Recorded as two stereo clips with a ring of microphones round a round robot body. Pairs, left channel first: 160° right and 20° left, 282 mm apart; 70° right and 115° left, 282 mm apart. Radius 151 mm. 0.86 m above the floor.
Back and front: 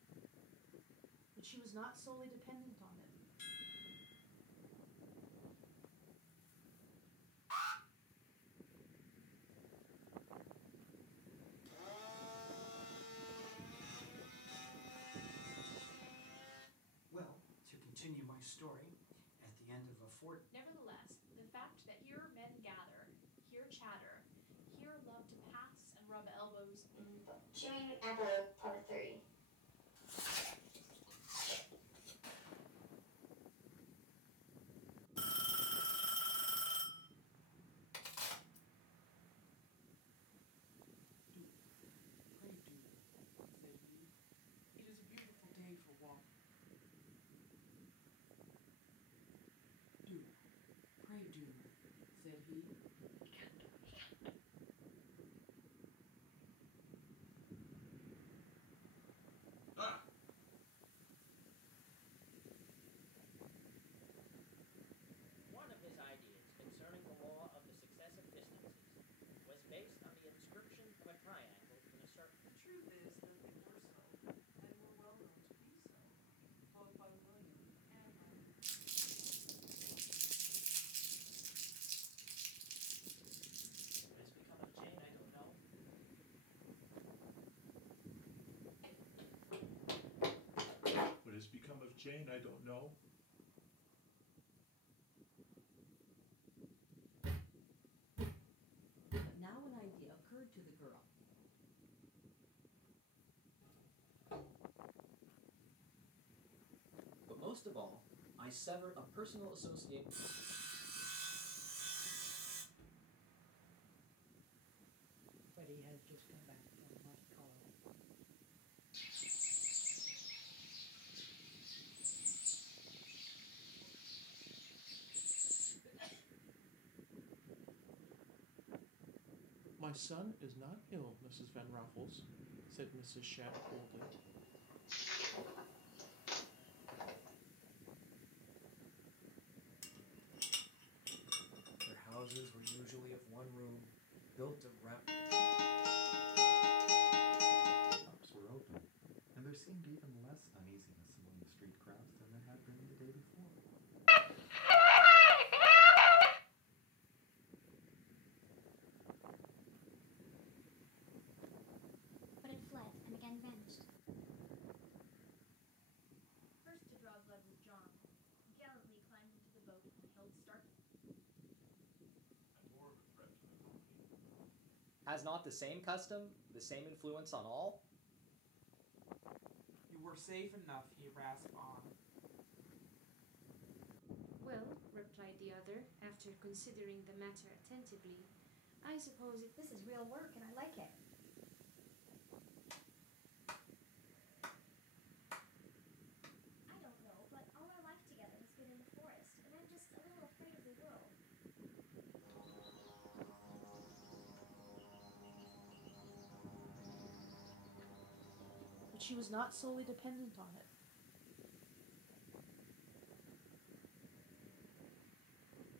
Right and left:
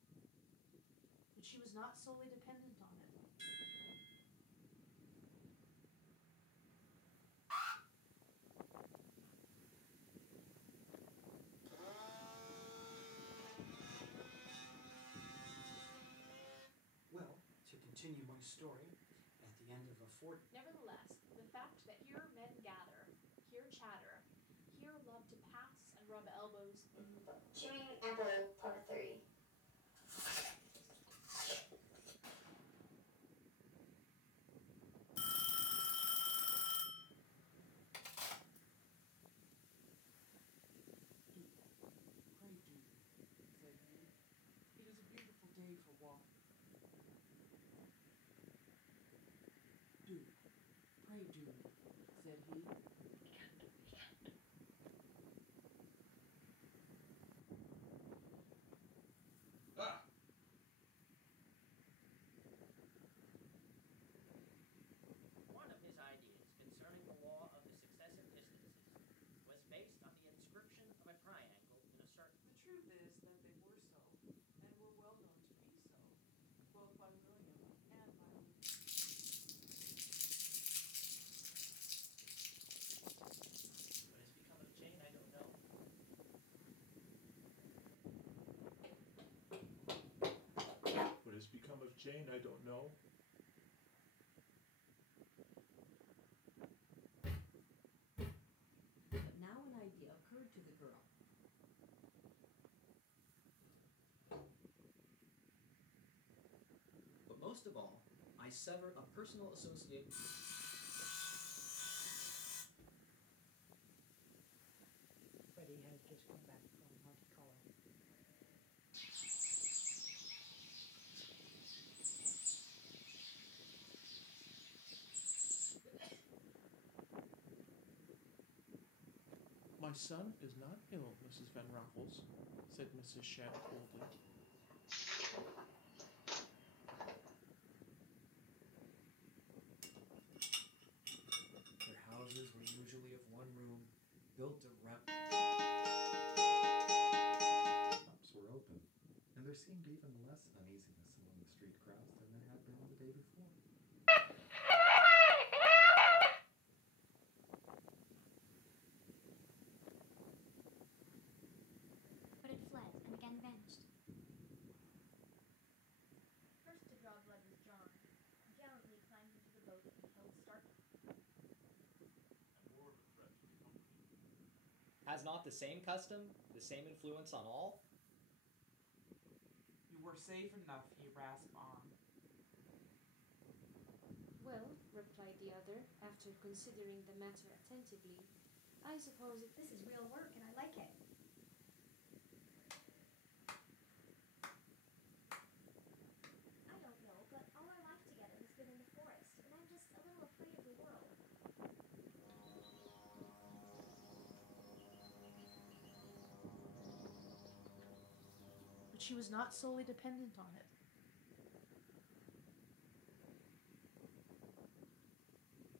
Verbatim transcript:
But she was not solely dependent on it. Well, to continue my story, at the end of a fort... Nevertheless, the fact that here men gather, here chatter, here love to pass and rub elbows... Chewing apple, part three. It is a beautiful day for walking. Do, pray do, said he. He can't, he can't. Ah! One of his ideas concerning the law of the successive distances was based on the inscription of a triangle in a circle. The truth is that they were so, and were well known to be so, both by William and Henry. What has become of Jane, I don't know. What has become of Jane, I don't know. But now an idea occurred to the girl. But most of all, I sever a personal association. Freddie had just come back from Monte Carlo. My son is not ill, Missus Van Raffles, said Missus Shadd coldly. Their houses were usually of one room, built around... Shops were open, and there seemed even less uneasiness among the street crowds than there had been the day before. But it fled, and again vanished. First to draw blood was John, who gallantly climbed into the boat and killed Starkey. Has not the same custom, the same influence on all? You were safe enough, he rasped on. Well, replied the other, after considering the matter attentively, I suppose it, this is real work and I like it. I don't know, but all our life together has been in the forest, and I'm just a little afraid of the world. But she was not solely dependent on it.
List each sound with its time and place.
1.4 s a woman speaking: 55° right, 1.0 m
3.4 s a chime: straight behind, 2 m
7.5 s an alarm: 160° right, 2 m
11.7 s a blender: 155° left, 0.9 m
17.1 s a man speaking: 175° right, 2 m
20.5 s a woman speaking: 150° right, 2.5 m
26.9 s chewing: 165° right, 1.7 m
32.2 s a gunshot: 145° right, 1.5 m
35.2 s a phone ringing: 70° right, 1.0 m
37.9 s a crack: 135° right, 2.5 m
41.3 s a woman speaking: 170° right, 1.0 m
45.2 s a finger snap: 155° right, 0.7 m
50.1 s a woman speaking: 170° right, 1.8 m
53.2 s whispering: 165° right, 2.5 m
59.8 s a shout: 175° left, 1.9 m
65.5 s a man speaking: 135° left, 0.6 m
72.5 s a woman speaking: 140° right, 2.5 m
78.6 s crumpling: 10° right, 0.8 m
84.1 s a man speaking: 165° right, 2 m
88.8 s running footsteps: 150° right, 2.0 m; by 91.2 s 170° left, 1.1 m
91.2 s a man speaking: 170° right, 1.9 m
97.2 s a thud: 20° left, 0.7 m
99.2 s a woman speaking: 110° right, 0.7 m
103.6 s a doorbell: 120° right, 1.8 m
107.3 s a man speaking: 45° right, 1.1 m
110.1 s sawing: 35° right, 0.8 m
112.7 s a cupboard door: 150° right, 2 m
115.6 s a man speaking: 30° left, 1.0 m
118.9 s a bird: 145° right, 0.8 m
125.8 s a sneeze: 170° left, 1.4 m
129.8 s a woman speaking: 25° right, 0.6 m
133.5 s a splash: 160° right, 1.6 m
139.8 s a rattle: 130° left, 0.8 m
141.9 s a man speaking: 135° left, 1.0 m
145.1 s a guitar: 155° right, 0.6 m
148.1 s a man speaking: 105° left, 1.0 m
154.1 s a scream: 150° right, 0.5 m
162.4 s a woman speaking: 85° right, 0.8 m
166.7 s a woman speaking: 175° left, 2.0 m
172.5 s a man speaking: 140° right, 2.5 m
175.1 s a man speaking: 85° left, 0.5 m
179.9 s a woman speaking: 30° left, 0.9 m
184.4 s a woman speaking: 45° left, 0.7 m
189.6 s a woman speaking: 50° right, 1.0 m
192.7 s a clap: 90° right, 1.0 m
196.7 s a woman speaking: 170° right, 1.9 m
202.2 s a bird: 130° right, 0.7 m
208.9 s a woman speaking: 45° right, 0.5 m